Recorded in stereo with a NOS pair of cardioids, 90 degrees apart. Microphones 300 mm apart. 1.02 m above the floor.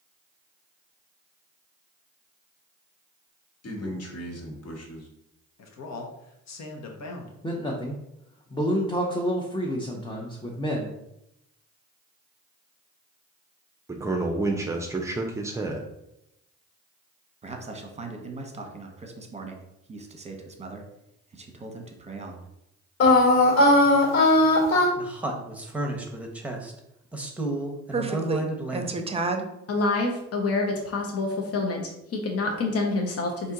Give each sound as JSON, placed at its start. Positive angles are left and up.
{"t": 3.6, "sound": "a man speaking", "azimuth_deg": 55, "distance_m": 1.6}
{"t": 5.6, "sound": "a man speaking", "azimuth_deg": 65, "distance_m": 1.0}
{"t": 7.4, "sound": "a man speaking", "azimuth_deg": 15, "distance_m": 0.7}
{"t": 13.9, "sound": "a man speaking", "azimuth_deg": -10, "distance_m": 0.6}
{"t": 17.4, "sound": "a man speaking", "azimuth_deg": -20, "distance_m": 1.0}
{"t": 23.0, "sound": "singing", "azimuth_deg": 65, "distance_m": 1.9}
{"t": 25.0, "sound": "a man speaking", "azimuth_deg": -5, "distance_m": 1.0}
{"t": 27.9, "sound": "a woman speaking", "azimuth_deg": -20, "distance_m": 0.7}
{"t": 29.7, "sound": "a woman speaking", "azimuth_deg": 50, "distance_m": 0.8}